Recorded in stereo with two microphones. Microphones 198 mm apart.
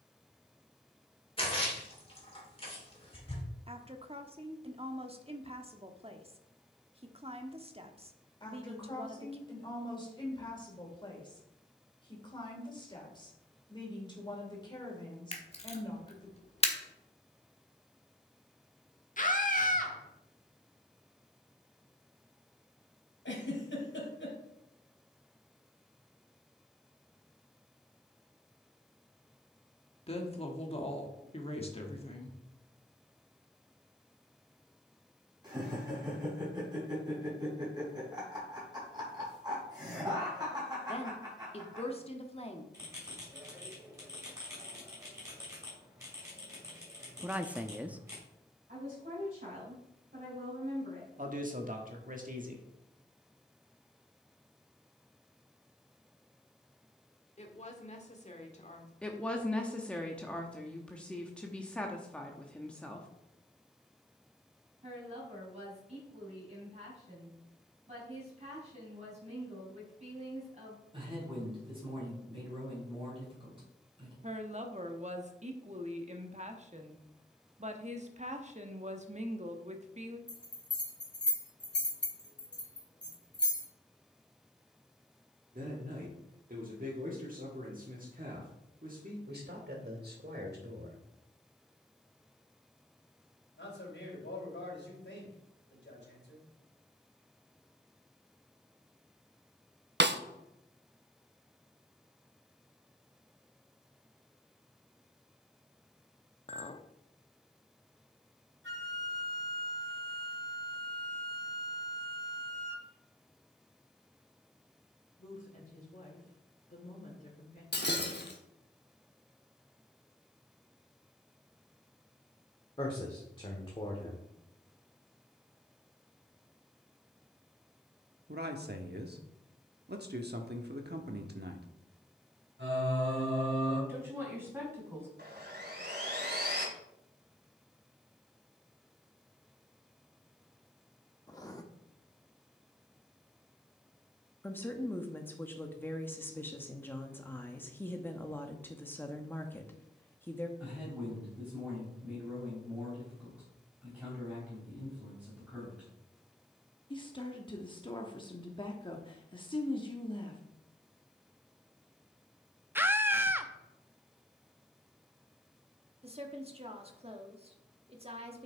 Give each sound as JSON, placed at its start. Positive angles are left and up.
{"t": 1.4, "sound": "a splash", "side_deg": 30, "distance_m": 2.5}
{"t": 3.7, "sound": "a woman speaking", "side_deg": -30, "distance_m": 1.0}
{"t": 8.4, "sound": "a woman speaking", "side_deg": 25, "distance_m": 3.0}
{"t": 15.3, "sound": "a camera shutter", "side_deg": 35, "distance_m": 1.3}
{"t": 19.2, "sound": "a scream", "side_deg": 45, "distance_m": 1.5}
{"t": 23.2, "sound": "a giggle", "side_deg": 80, "distance_m": 3.5}
{"t": 30.1, "sound": "a woman speaking", "side_deg": 30, "distance_m": 1.5}
{"t": 35.4, "sound": "laughter", "side_deg": -20, "distance_m": 5.0}
{"t": 40.9, "sound": "a woman speaking", "side_deg": 30, "distance_m": 1.2}
{"t": 42.7, "sound": "a bell", "side_deg": -15, "distance_m": 5.0}
{"t": 47.2, "sound": "a man speaking", "side_deg": -10, "distance_m": 0.6}
{"t": 48.7, "sound": "a woman speaking", "side_deg": -45, "distance_m": 5.0}
{"t": 51.2, "sound": "a man speaking", "side_deg": -45, "distance_m": 1.5}
{"t": 57.4, "sound": "a woman speaking", "side_deg": 35, "distance_m": 1.6}
{"t": 59.0, "sound": "a woman speaking", "side_deg": 5, "distance_m": 0.9}
{"t": 64.8, "sound": "a woman speaking", "side_deg": -35, "distance_m": 5.0}
{"t": 70.9, "sound": "a man speaking", "side_deg": -30, "distance_m": 4.5}
{"t": 74.2, "sound": "a woman speaking", "side_deg": -35, "distance_m": 1.0}
{"t": 80.3, "sound": "a bell", "side_deg": 65, "distance_m": 1.5}
{"t": 85.5, "sound": "a man speaking", "side_deg": -45, "distance_m": 1.8}
{"t": 89.3, "sound": "a man speaking", "side_deg": -60, "distance_m": 2.5}
{"t": 93.6, "sound": "a man speaking", "side_deg": 75, "distance_m": 4.0}
{"t": 100.0, "sound": "a snare drum", "side_deg": -65, "distance_m": 0.6}
{"t": 106.5, "sound": "a clink", "side_deg": 35, "distance_m": 0.5}
{"t": 108.6, "sound": "a flute", "side_deg": -75, "distance_m": 4.5}
{"t": 115.2, "sound": "a woman speaking", "side_deg": 40, "distance_m": 2.5}
{"t": 117.7, "sound": "breaking glass", "side_deg": 65, "distance_m": 1.5}
{"t": 122.8, "sound": "a man speaking", "side_deg": 25, "distance_m": 1.4}
{"t": 128.3, "sound": "a man speaking", "side_deg": -60, "distance_m": 1.1}
{"t": 132.6, "sound": "singing", "side_deg": -70, "distance_m": 4.5}
{"t": 133.9, "sound": "a woman speaking", "side_deg": -10, "distance_m": 4.0}
{"t": 135.2, "sound": "sawing", "side_deg": -60, "distance_m": 1.7}
{"t": 141.3, "sound": "writing", "side_deg": 20, "distance_m": 0.9}
{"t": 144.4, "sound": "a woman speaking", "side_deg": 10, "distance_m": 1.0}
{"t": 150.6, "sound": "a man speaking", "side_deg": -10, "distance_m": 4.0}
{"t": 156.9, "sound": "a woman speaking", "side_deg": 25, "distance_m": 0.9}
{"t": 162.8, "sound": "a scream", "side_deg": -10, "distance_m": 0.5}
{"t": 166.0, "sound": "a woman speaking", "side_deg": -30, "distance_m": 1.2}